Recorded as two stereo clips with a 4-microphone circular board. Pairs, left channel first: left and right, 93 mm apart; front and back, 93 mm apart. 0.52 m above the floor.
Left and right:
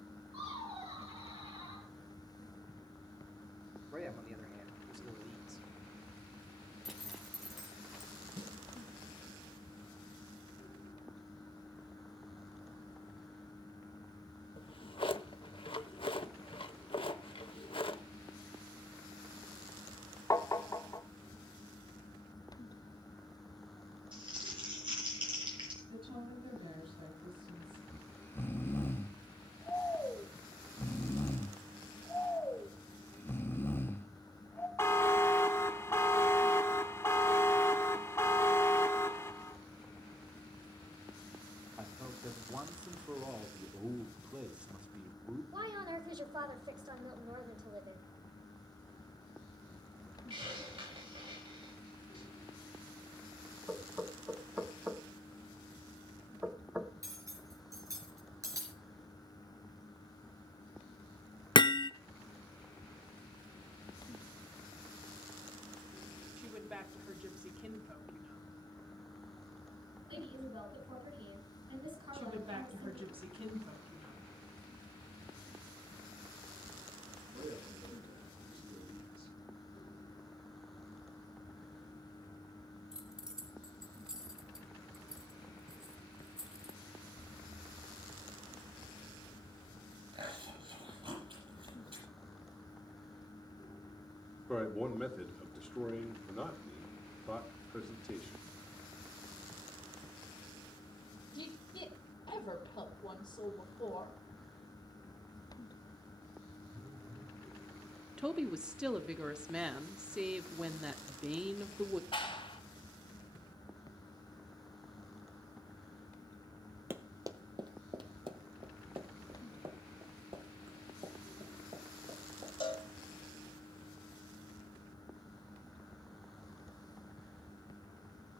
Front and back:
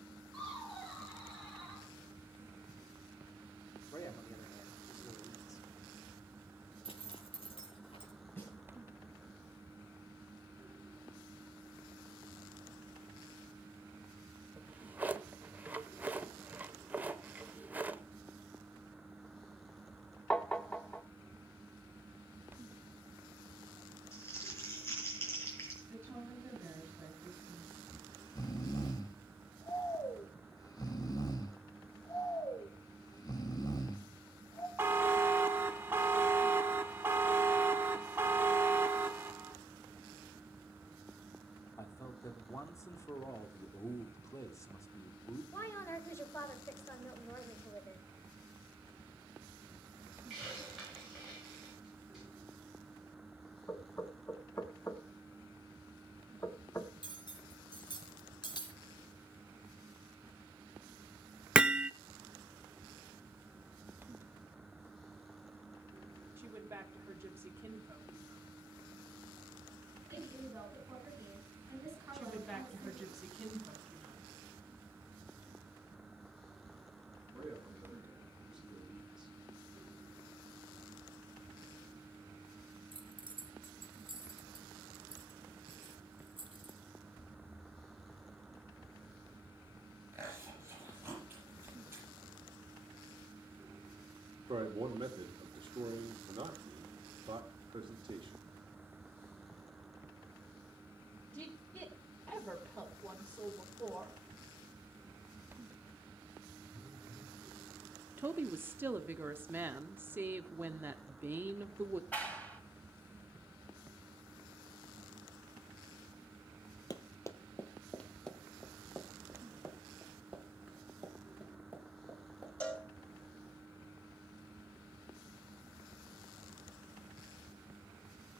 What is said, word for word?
Ram, on the other hand, is released. Which one is it? There's like this one. Once and for all, the old place must be moved. Why on earth is your father fixed on Milton Northern to live in? She went back to her gypsy kinfolk. It involved the property. And this color she went back to her gypsy kinfolk. Tried one method of destroying the Nazi thought presentation. Did it ever pelt one so before? Toby was still a vigorous man, save when that bane of the wood...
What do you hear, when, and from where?
0.3 s laughter: 80° right, 8.5 m; by 1.9 s 85° right, 9 m
3.9 s a man speaking: 5° right, 1.6 m
6.8 s a zipper: straight ahead, 3.5 m
8.4 s a snare drum: 70° right, 8.5 m
14.6 s a drawer: 110° left, 0.7 m
20.3 s tapping: 75° left, 0.6 m
24.1 s crumpling: 60° right, 4.5 m
25.9 s a woman speaking: 110° right, 8 m
27.9 s snoring: 30° left, 1.0 m
34.8 s a buzzer: 130° left, 1.0 m
41.8 s a man speaking: 20° right, 1.2 m
45.5 s a woman speaking: 60° right, 1.7 m
50.3 s a hiss: 95° right, 9 m
53.7 s knocking: 30° right, 0.9 m
57.0 s cutlery clinking: 40° right, 4.5 m
61.5 s hammering: 105° left, 0.5 m
66.4 s a woman speaking: 155° right, 1.1 m
70.1 s a woman speaking: 115° right, 6.5 m
72.1 s a woman speaking: 90° right, 3.5 m
77.3 s a man speaking: 95° right, 5.5 m
82.9 s keys jangling: 170° right, 1.5 m
87.2 s an explosion: 30° left, 0.5 m
90.1 s chewing: 110° right, 8 m
94.5 s a man speaking: straight behind, 1.3 m
101.3 s a woman speaking: 75° left, 2.5 m
106.7 s a phone buzzing: 100° right, 7 m
108.2 s a woman speaking: 155° right, 0.7 m
112.1 s a clap: 75° left, 3 m
116.9 s running footsteps: 35° right, 0.7 m; by 122.5 s 110° right, 3 m
122.6 s a cowbell: 75° left, 3 m